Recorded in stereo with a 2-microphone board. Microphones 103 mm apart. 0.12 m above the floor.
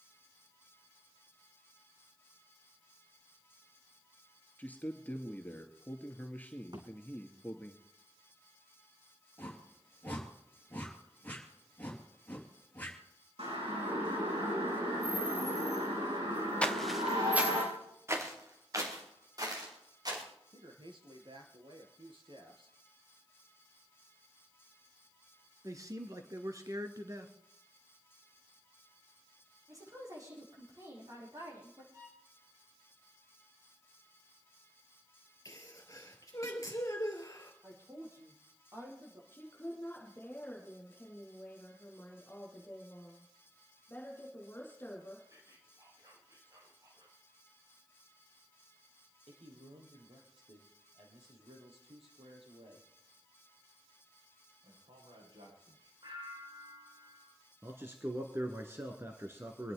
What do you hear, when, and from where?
4.6 s a man speaking: 15° left (ahead or behind), 1.9 m
6.7 s a thud: 45° right (ahead or behind), 3 m
9.4 s a whoosh: 15° left (ahead or behind), 3 m
13.4 s a siren: 75° right (ahead or behind), 8.5 m
16.6 s footsteps: 10° left (ahead or behind), 1.5 m; by 20.2 s 40° right (ahead or behind), 5.5 m
20.5 s a man speaking: 55° right (ahead or behind), 2.5 m
25.6 s a man speaking: 30° right (ahead or behind), 1.4 m
29.7 s a woman speaking: 35° right (ahead or behind), 7 m
31.9 s a violin: 30° right (ahead or behind), 5 m
35.5 s a sneeze: 30° left (ahead or behind), 3 m
37.6 s a woman speaking: 30° right (ahead or behind), 4.5 m
39.3 s a woman speaking: 20° left (ahead or behind), 5 m
45.3 s whispering: 35° right (ahead or behind), 4 m
49.3 s a man speaking: 65° right (ahead or behind), 5 m
54.6 s a man speaking: 75° right (ahead or behind), 8 m
56.0 s a bell: 60° right (ahead or behind), 3.5 m
57.6 s a man speaking: 20° right (ahead or behind), 1.5 m